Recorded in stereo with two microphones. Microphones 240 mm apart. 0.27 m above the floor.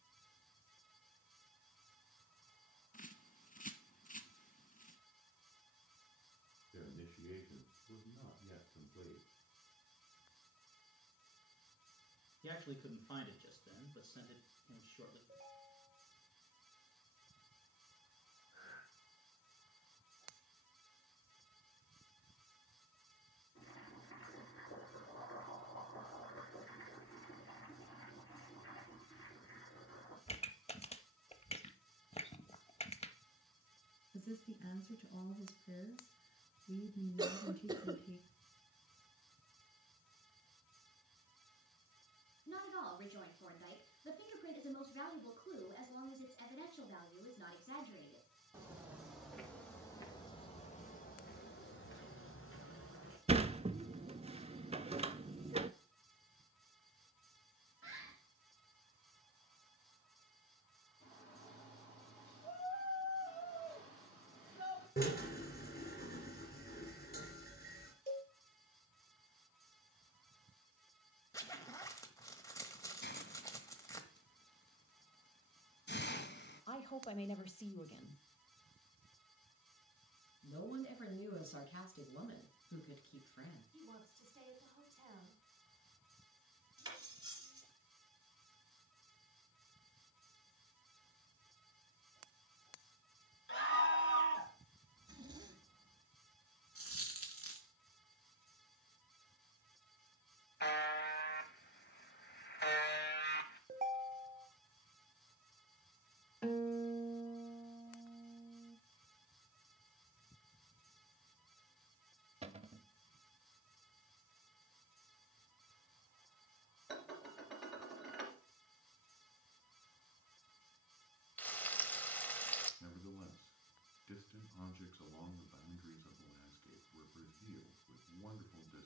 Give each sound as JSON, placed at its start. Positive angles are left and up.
{"t": 2.9, "sound": "a bird", "side_deg": 35, "distance_m": 0.7}
{"t": 6.7, "sound": "a man speaking", "side_deg": 50, "distance_m": 4.5}
{"t": 12.4, "sound": "a man speaking", "side_deg": 15, "distance_m": 3.5}
{"t": 15.3, "sound": "a ringtone", "side_deg": -30, "distance_m": 2.5}
{"t": 18.5, "sound": "breathing", "side_deg": -20, "distance_m": 3.0}
{"t": 23.6, "sound": "boiling", "side_deg": 60, "distance_m": 6.5}
{"t": 30.3, "sound": "a pop", "side_deg": 25, "distance_m": 0.7}
{"t": 34.1, "sound": "a woman speaking", "side_deg": 35, "distance_m": 3.5}
{"t": 37.2, "sound": "a cough", "side_deg": -15, "distance_m": 1.0}
{"t": 42.5, "sound": "a woman speaking", "side_deg": 50, "distance_m": 2.5}
{"t": 48.5, "sound": "footsteps", "side_deg": -10, "distance_m": 3.0}
{"t": 53.3, "sound": "a sliding door", "side_deg": -25, "distance_m": 0.5}
{"t": 57.8, "sound": "a bird", "side_deg": 60, "distance_m": 6.0}
{"t": 61.0, "sound": "a shout", "side_deg": 50, "distance_m": 5.0}
{"t": 65.0, "sound": "a drill", "side_deg": 40, "distance_m": 2.5}
{"t": 68.1, "sound": "a cowbell", "side_deg": 40, "distance_m": 5.5}
{"t": 71.3, "sound": "a zipper", "side_deg": 15, "distance_m": 1.2}
{"t": 73.0, "sound": "a hiss", "side_deg": 45, "distance_m": 0.6}
{"t": 76.7, "sound": "a woman speaking", "side_deg": 25, "distance_m": 1.0}
{"t": 80.4, "sound": "a woman speaking", "side_deg": 60, "distance_m": 2.5}
{"t": 83.7, "sound": "a woman speaking", "side_deg": -25, "distance_m": 2.5}
{"t": 86.8, "sound": "cutlery clinking", "side_deg": -15, "distance_m": 3.0}
{"t": 93.5, "sound": "a scream", "side_deg": 50, "distance_m": 1.8}
{"t": 95.0, "sound": "a zipper", "side_deg": -15, "distance_m": 1.2}
{"t": 96.8, "sound": "a dropped coin", "side_deg": 70, "distance_m": 1.5}
{"t": 100.6, "sound": "a buzzer", "side_deg": 45, "distance_m": 0.9}
{"t": 103.7, "sound": "a ringtone", "side_deg": -35, "distance_m": 0.6}
{"t": 106.4, "sound": "a guitar", "side_deg": 5, "distance_m": 1.3}
{"t": 112.4, "sound": "a cupboard door", "side_deg": -25, "distance_m": 0.6}
{"t": 116.9, "sound": "dishes clattering", "side_deg": 0, "distance_m": 2.5}
{"t": 121.4, "sound": "frying", "side_deg": 5, "distance_m": 0.8}
{"t": 122.8, "sound": "a man speaking", "side_deg": 10, "distance_m": 3.0}